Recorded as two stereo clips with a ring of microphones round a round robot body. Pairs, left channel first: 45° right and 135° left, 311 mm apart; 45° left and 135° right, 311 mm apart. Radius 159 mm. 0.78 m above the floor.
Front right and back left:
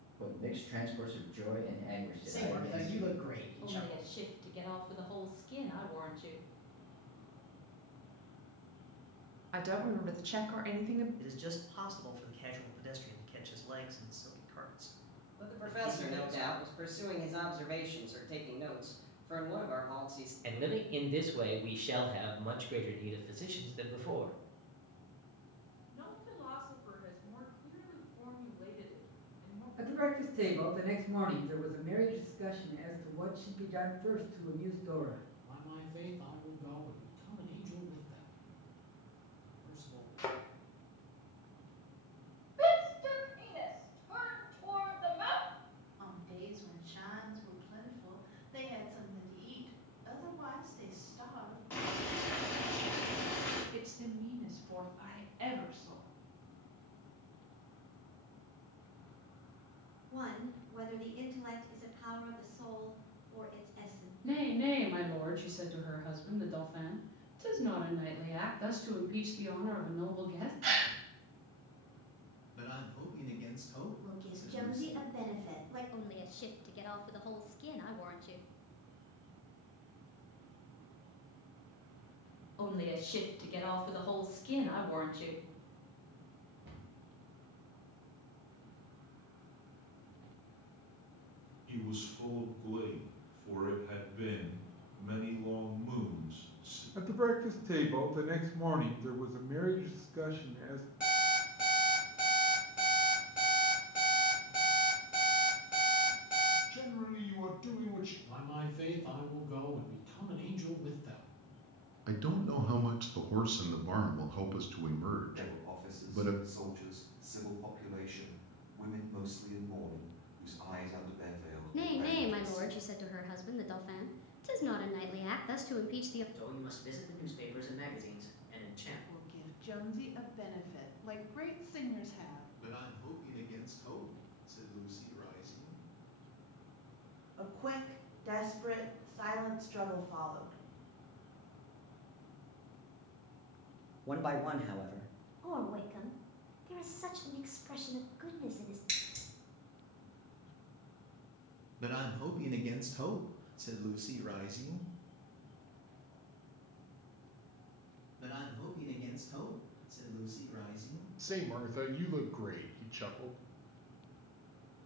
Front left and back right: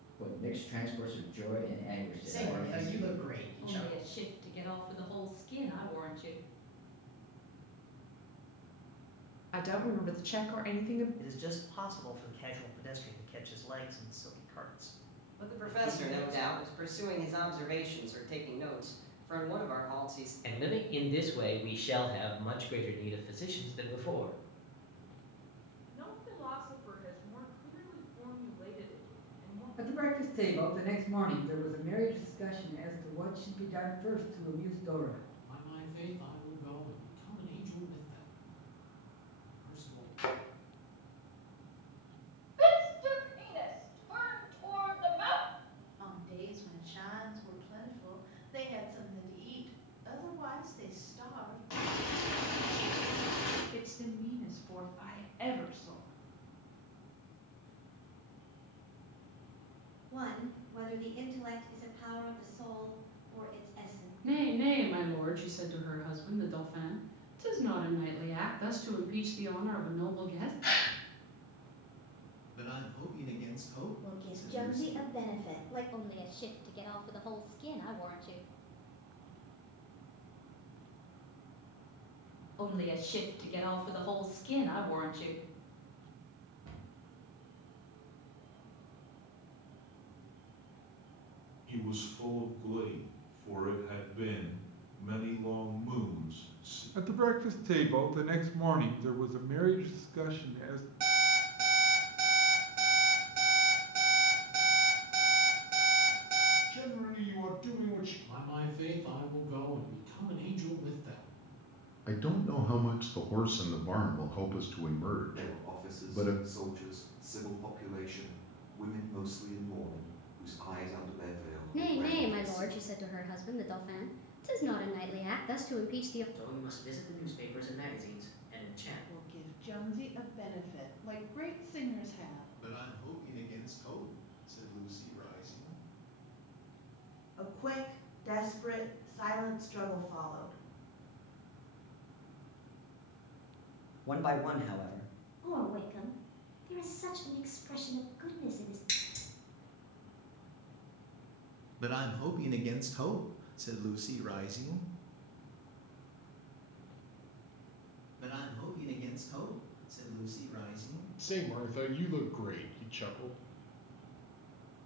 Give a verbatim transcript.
What mixed transports of joy and anguish did Say, I Martha, you look receive? great, he Only a chuckled. shift to get off with a whole skin, I warrant you. I don't remember the check or anything. It is just possible for the casual pedestrian to catch his legs in the silky carts. But the professor, no doubt, was pursuing his observations or taking notes, for in one of our halts he... And living in this way, we shall have much greater need of physicians than before. No philosopher has more clearly formulated it. And more At the breakfast table the next morning, there was a merry discussion as to what should be done first to amuse Dora. On my faith, I will go and become an angel with them. Merciful. Mister Penis, turn toward the mountain. On days when shines were plentiful, they had something to eat. Otherwise, they starved. It's the meanest fourth I ever saw. One, whether the intellect is a power of the soul or its essence. Nay, nay, my lord, she said to her husband, the Dauphin. 'Tis not a knightly act thus to impeach the honour of a noble guest. But I'm hoping against hope. Will give Jonesy a benefit. Like only a shift to get off with a whole skin, I warrant you. Only a shift to get off with a whole skin, I warrant you. He was full of glee, for it had been many long moons. At the breakfast table the next morning, there was a merry discussion as... Generally, you are doing what you... On my faith, I will go and become an angel with them. I don't know how much the horse in the barn will help us to emerge. There were officers, but if... soldiers, civil population, women mostly in mourning, whose eyes under their veil... Nay, nay, my lord, she said to her husband, the Dauphin. 'Tis not a knightly act thus to impeach the... So you must visit the newspapers and magazines, and enchant. Will give Jonesy a benefit, like great singers have. But I'm hoping against hope, said Lucy, rising. A quick, desperate, silent struggle followed. One by one, however. Poor Wickham. There is such an expression of goodness in his... But I'm hoping against hope, said Lucy, rising. But I'm hoping against hope, said Lucy, rising. Say, Martha, you look great, he chuckled.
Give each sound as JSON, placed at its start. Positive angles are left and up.
{"t": 0.2, "sound": "a man speaking", "azimuth_deg": 105, "distance_m": 1.2}
{"t": 2.2, "sound": "a man speaking", "azimuth_deg": -120, "distance_m": 1.6}
{"t": 3.6, "sound": "a woman speaking", "azimuth_deg": 20, "distance_m": 1.0}
{"t": 9.5, "sound": "a woman speaking", "azimuth_deg": 95, "distance_m": 0.7}
{"t": 11.2, "sound": "a man speaking", "azimuth_deg": 125, "distance_m": 0.8}
{"t": 15.4, "sound": "a man speaking", "azimuth_deg": -150, "distance_m": 1.4}
{"t": 20.4, "sound": "a man speaking", "azimuth_deg": 85, "distance_m": 0.8}
{"t": 25.9, "sound": "a woman speaking", "azimuth_deg": -40, "distance_m": 1.0}
{"t": 29.8, "sound": "a man speaking", "azimuth_deg": 130, "distance_m": 1.3}
{"t": 35.4, "sound": "a man speaking", "azimuth_deg": 55, "distance_m": 1.4}
{"t": 40.2, "sound": "a thud", "azimuth_deg": 30, "distance_m": 0.5}
{"t": 42.6, "sound": "a shout", "azimuth_deg": -145, "distance_m": 2.5}
{"t": 46.0, "sound": "a woman speaking", "azimuth_deg": 165, "distance_m": 2.0}
{"t": 51.7, "sound": "boiling", "azimuth_deg": 40, "distance_m": 1.2}
{"t": 53.7, "sound": "a woman speaking", "azimuth_deg": 125, "distance_m": 1.3}
{"t": 60.1, "sound": "a woman speaking", "azimuth_deg": -170, "distance_m": 2.5}
{"t": 64.2, "sound": "a woman speaking", "azimuth_deg": -150, "distance_m": 1.6}
{"t": 70.6, "sound": "a gasp", "azimuth_deg": 105, "distance_m": 0.7}
{"t": 72.5, "sound": "a man speaking", "azimuth_deg": 15, "distance_m": 1.7}
{"t": 74.0, "sound": "a woman speaking", "azimuth_deg": 115, "distance_m": 0.9}
{"t": 75.9, "sound": "a woman speaking", "azimuth_deg": -20, "distance_m": 0.6}
{"t": 82.6, "sound": "a woman speaking", "azimuth_deg": -5, "distance_m": 1.2}
{"t": 86.7, "sound": "a cupboard door", "azimuth_deg": -175, "distance_m": 1.1}
{"t": 91.7, "sound": "a man speaking", "azimuth_deg": 180, "distance_m": 2.5}
{"t": 97.0, "sound": "a man speaking", "azimuth_deg": -145, "distance_m": 0.6}
{"t": 101.0, "sound": "an alarm clock", "azimuth_deg": -140, "distance_m": 1.9}
{"t": 106.7, "sound": "a man speaking", "azimuth_deg": -15, "distance_m": 1.4}
{"t": 108.2, "sound": "a man speaking", "azimuth_deg": -135, "distance_m": 2.0}
{"t": 112.1, "sound": "a man speaking", "azimuth_deg": 125, "distance_m": 0.6}
{"t": 115.3, "sound": "a man speaking", "azimuth_deg": 145, "distance_m": 1.5}
{"t": 121.7, "sound": "a woman speaking", "azimuth_deg": -10, "distance_m": 0.6}
{"t": 126.3, "sound": "a man speaking", "azimuth_deg": 0, "distance_m": 1.4}
{"t": 129.1, "sound": "a woman speaking", "azimuth_deg": -20, "distance_m": 0.8}
{"t": 132.6, "sound": "a man speaking", "azimuth_deg": 15, "distance_m": 1.3}
{"t": 137.4, "sound": "a woman speaking", "azimuth_deg": 95, "distance_m": 1.0}
{"t": 144.1, "sound": "a man speaking", "azimuth_deg": 45, "distance_m": 0.7}
{"t": 145.4, "sound": "a woman speaking", "azimuth_deg": 50, "distance_m": 0.9}
{"t": 148.9, "sound": "scissors", "azimuth_deg": 95, "distance_m": 1.8}
{"t": 151.8, "sound": "a man speaking", "azimuth_deg": -170, "distance_m": 0.6}
{"t": 158.2, "sound": "a man speaking", "azimuth_deg": -155, "distance_m": 1.9}
{"t": 161.2, "sound": "a man speaking", "azimuth_deg": 70, "distance_m": 0.5}